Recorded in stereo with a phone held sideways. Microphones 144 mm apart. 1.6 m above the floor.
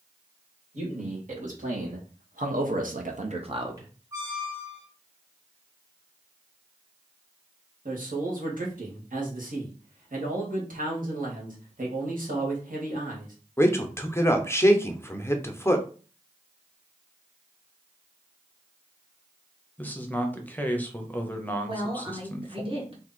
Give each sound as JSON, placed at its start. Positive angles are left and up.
{"t": 0.7, "sound": "a man speaking", "side_deg": -60, "distance_m": 2.0}
{"t": 4.1, "sound": "a squeak", "side_deg": -15, "distance_m": 1.5}
{"t": 7.8, "sound": "a man speaking", "side_deg": -70, "distance_m": 1.4}
{"t": 13.6, "sound": "a man speaking", "side_deg": 20, "distance_m": 0.6}
{"t": 19.8, "sound": "a man speaking", "side_deg": 10, "distance_m": 0.7}
{"t": 21.6, "sound": "a woman speaking", "side_deg": -40, "distance_m": 1.2}